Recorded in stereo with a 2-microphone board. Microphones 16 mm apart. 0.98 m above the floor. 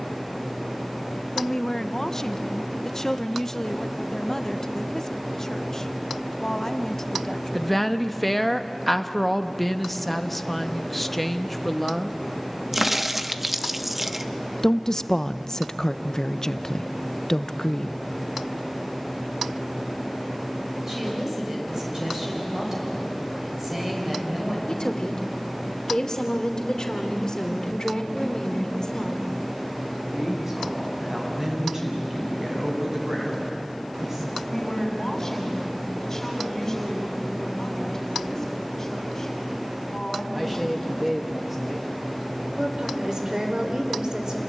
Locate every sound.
1.4 s a woman speaking: 20° left (ahead or behind), 0.9 m
7.5 s a woman speaking: centre (ahead or behind), 1.1 m
12.7 s a crack: 5° right (ahead or behind), 0.7 m
14.6 s a woman speaking: 30° left (ahead or behind), 0.5 m
20.9 s a woman speaking: 15° right (ahead or behind), 6 m
24.7 s a woman speaking: 55° left (ahead or behind), 2.5 m
30.0 s a woman speaking: 35° right (ahead or behind), 6 m
34.3 s a woman speaking: 20° left (ahead or behind), 7 m
40.3 s a man speaking: 10° right (ahead or behind), 1.1 m
42.6 s a woman speaking: 50° right (ahead or behind), 4 m